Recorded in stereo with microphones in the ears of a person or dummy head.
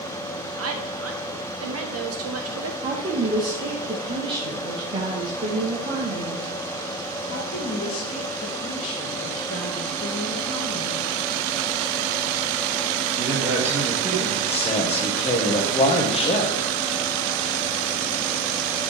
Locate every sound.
0.6 s a woman speaking: 80° right, 1.1 m
2.8 s a woman speaking: 30° right (ahead or behind), 1.1 m
7.3 s a woman speaking: 80° left, 1.7 m
13.2 s a man speaking: 15° right (ahead or behind), 1.5 m
14.5 s a man speaking: 25° left (ahead or behind), 1.2 m